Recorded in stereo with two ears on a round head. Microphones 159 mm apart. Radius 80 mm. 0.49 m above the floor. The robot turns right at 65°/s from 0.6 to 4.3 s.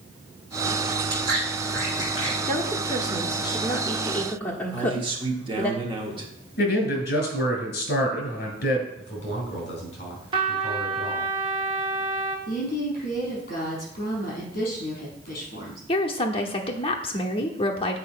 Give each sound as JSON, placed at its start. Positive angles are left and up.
{"t": 0.9, "sound": "chewing", "side_deg": -55, "distance_m": 5.0}
{"t": 2.5, "sound": "a woman speaking", "side_deg": 15, "distance_m": 1.4}
{"t": 4.7, "sound": "a man speaking", "side_deg": -30, "distance_m": 1.3}
{"t": 6.6, "sound": "a man speaking", "side_deg": 55, "distance_m": 3.0}
{"t": 9.0, "sound": "a man speaking", "side_deg": 40, "distance_m": 4.5}
{"t": 10.3, "sound": "a trumpet", "side_deg": -30, "distance_m": 1.3}
{"t": 12.5, "sound": "a woman speaking", "side_deg": 55, "distance_m": 5.0}
{"t": 15.9, "sound": "a woman speaking", "side_deg": 30, "distance_m": 1.0}